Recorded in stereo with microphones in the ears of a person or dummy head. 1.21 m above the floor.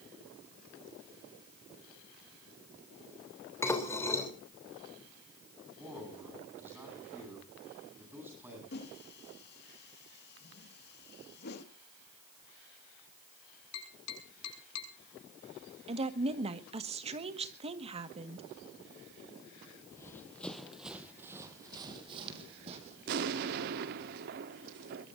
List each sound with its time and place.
3.6 s dishes clattering: 15° left (ahead or behind), 3 m
5.8 s a man speaking: 10° right (ahead or behind), 10 m
8.7 s a whoosh: 55° left (ahead or behind), 1.8 m
13.7 s tapping: 65° left (ahead or behind), 8 m
15.9 s a woman speaking: 35° right (ahead or behind), 1.5 m
19.9 s running footsteps: 20° left (ahead or behind), 2.5 m; by 23.0 s 35° right (ahead or behind), 3.5 m
23.1 s an explosion: 45° right (ahead or behind), 0.9 m